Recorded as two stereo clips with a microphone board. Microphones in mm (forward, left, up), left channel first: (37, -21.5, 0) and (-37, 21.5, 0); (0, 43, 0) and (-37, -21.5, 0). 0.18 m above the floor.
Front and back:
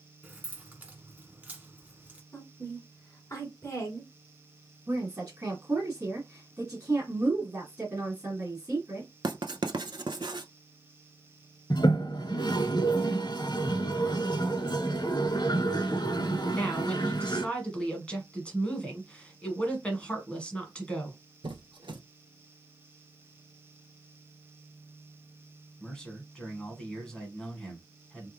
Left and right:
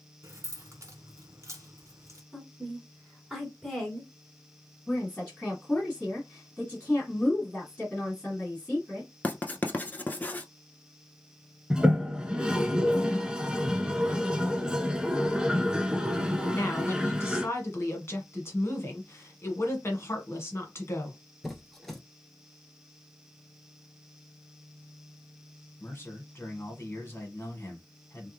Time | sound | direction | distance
0.2 | keys jangling | 145° right | 1.0 m
2.3 | a woman speaking | 40° right | 1.9 m
4.9 | a woman speaking | 120° left | 1.8 m
9.2 | writing | 125° left | 0.6 m
11.7 | a toilet flushing | 45° right | 0.6 m
16.5 | a woman speaking | 40° left | 1.3 m
21.4 | a squeak | 145° left | 0.8 m
25.8 | a man speaking | 45° left | 1.3 m